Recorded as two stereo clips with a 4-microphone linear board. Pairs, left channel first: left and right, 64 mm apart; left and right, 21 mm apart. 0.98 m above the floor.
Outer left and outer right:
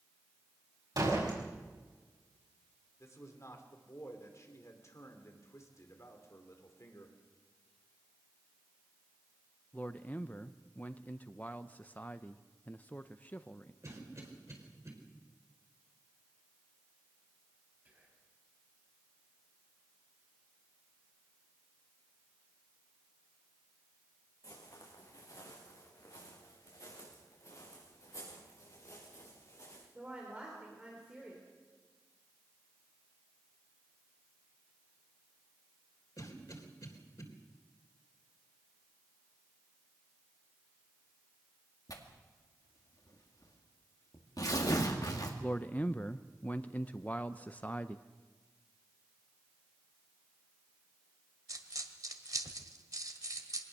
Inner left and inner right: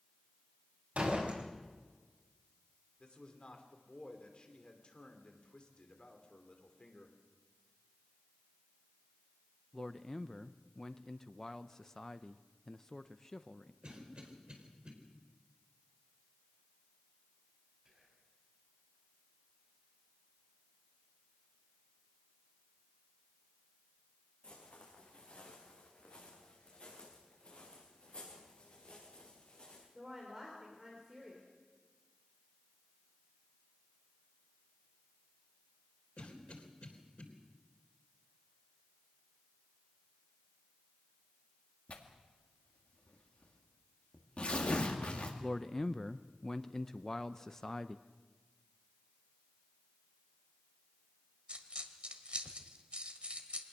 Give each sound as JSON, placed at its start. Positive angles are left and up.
{"t": 0.9, "sound": "a door slam", "side_deg": -85, "distance_m": 5.5}
{"t": 3.0, "sound": "a man speaking", "side_deg": 50, "distance_m": 3.0}
{"t": 9.7, "sound": "a man speaking", "side_deg": 25, "distance_m": 0.7}
{"t": 13.8, "sound": "a cough", "side_deg": -50, "distance_m": 4.5}
{"t": 17.9, "sound": "whispering", "side_deg": -30, "distance_m": 5.0}
{"t": 24.4, "sound": "footsteps", "side_deg": 70, "distance_m": 4.5}
{"t": 29.9, "sound": "a woman speaking", "side_deg": -20, "distance_m": 3.5}
{"t": 36.2, "sound": "a cough", "side_deg": 65, "distance_m": 3.5}
{"t": 41.9, "sound": "tearing paper", "side_deg": 70, "distance_m": 2.0}
{"t": 45.4, "sound": "a man speaking", "side_deg": 25, "distance_m": 0.5}
{"t": 51.5, "sound": "a dropped coin", "side_deg": -65, "distance_m": 1.5}